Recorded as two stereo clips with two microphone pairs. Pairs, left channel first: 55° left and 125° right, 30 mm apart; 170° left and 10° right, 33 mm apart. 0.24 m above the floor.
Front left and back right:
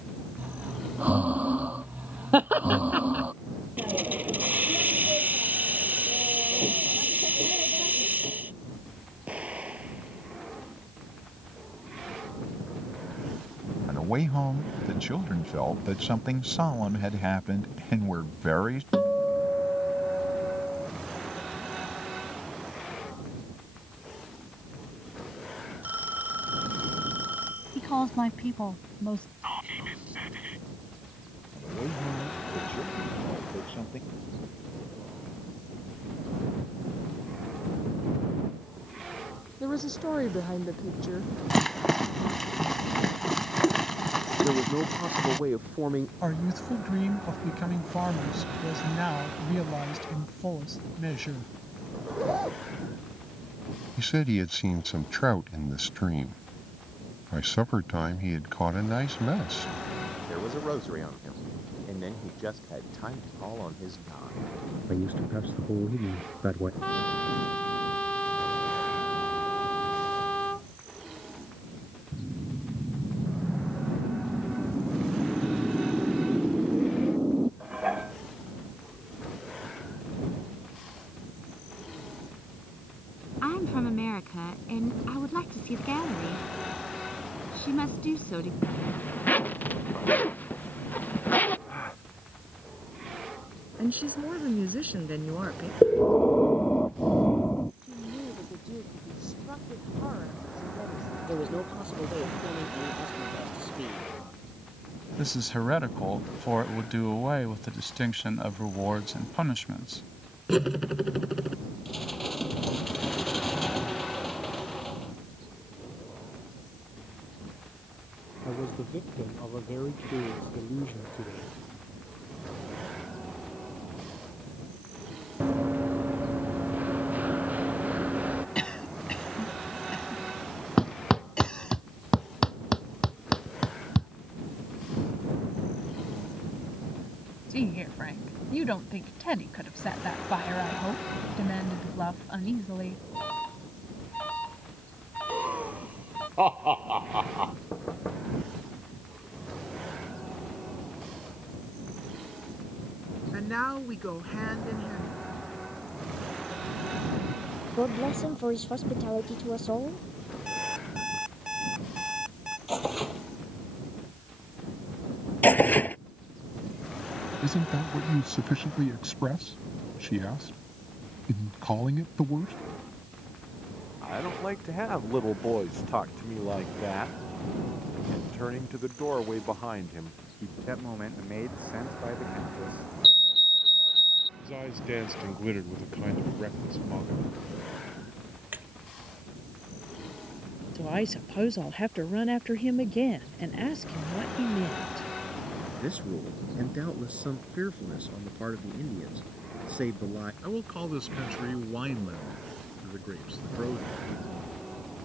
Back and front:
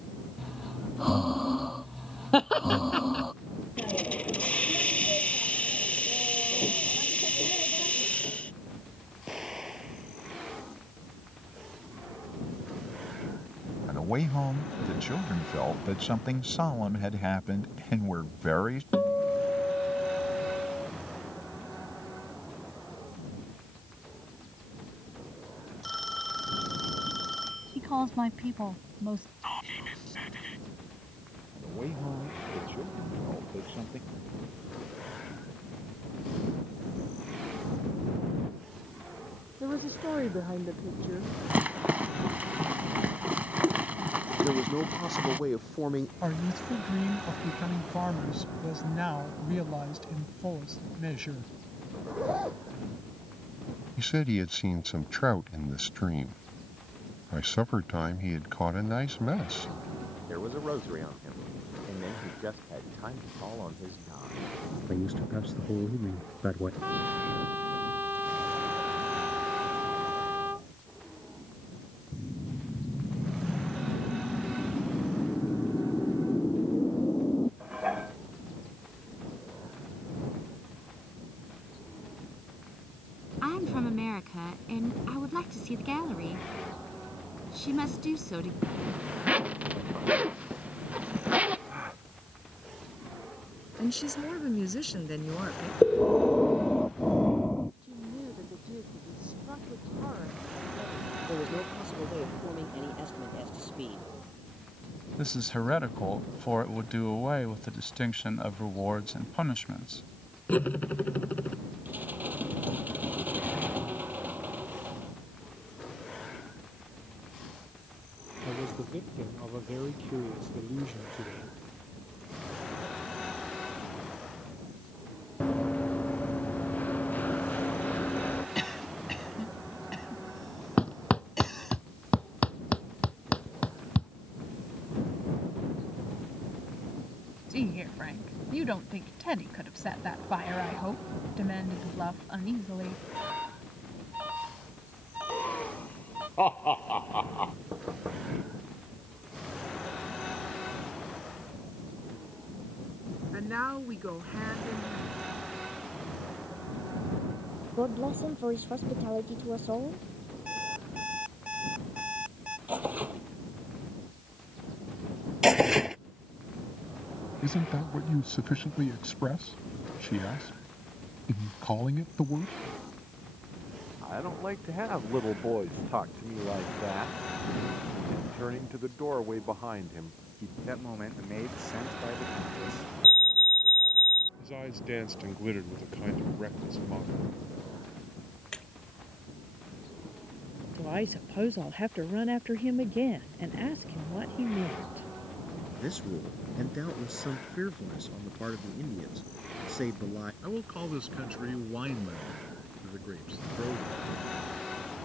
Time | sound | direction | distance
0.4 | breathing | 95° right | ?
2.3 | laughter | 115° right | ?
3.8 | a hiss | 145° right | ?
9.3 | an explosion | 85° right | ?
13.9 | a man speaking | 155° right | ?
18.9 | a guitar | 135° left | ?
25.8 | a phone ringing | 105° right | ?
27.8 | a woman speaking | 25° left | ?
29.4 | whispering | 125° right | ?
31.6 | a man speaking | 10° left | ?
39.6 | a woman speaking | 25° right | ?
41.5 | a rattle | 25° right | ?
44.4 | a man speaking | 100° right | ?
46.2 | a woman speaking | 55° right | ?
51.9 | a zipper | 65° right | ?
54.0 | a man speaking | 125° left | ?
60.3 | a man speaking | 30° right | ?
64.9 | a man speaking | 110° right | ?
66.8 | a trumpet | straight ahead | ?
72.1 | a whoosh | 175° right | ?
77.6 | dishes clattering | 70° right | ?
83.4 | a woman speaking | 70° left | ?
88.6 | a zipper | 35° left | ?
91.7 | a gasp | 30° left | ?
93.8 | a woman speaking | 105° right | ?
95.8 | breathing | 100° left | ?
97.8 | a woman speaking | 60° right | ?
101.2 | a man speaking | 75° right | ?
105.2 | a man speaking | 150° left | ?
110.5 | cutlery clinking | 150° left | ?
111.8 | dishes clattering | 30° right | ?
118.5 | a man speaking | 60° left | ?
125.4 | running footsteps | 140° right | ?
128.6 | a cough | 95° left | ?
130.8 | hammering | 120° left | ?
137.5 | a woman speaking | 50° left | ?
143.1 | an alarm | 20° left | ?
145.3 | laughter | 160° right | ?
147.7 | knocking | straight ahead | ?
153.3 | a woman speaking | 45° right | ?
157.8 | a woman speaking | 20° right | ?
160.5 | an alarm clock | 60° right | ?
162.7 | tearing paper | 45° right | ?
165.4 | tearing paper | 65° left | ?
167.4 | a man speaking | 175° left | ?
174.0 | a man speaking | 35° right | ?
180.7 | a man speaking | 90° right | ?
183.0 | a fire alarm | 155° left | ?
184.4 | a man speaking | 80° right | ?
188.5 | a splash | 125° right | ?
190.8 | a woman speaking | 20° right | ?
195.7 | a man speaking | 85° right | ?
200.4 | a man speaking | 65° right | ?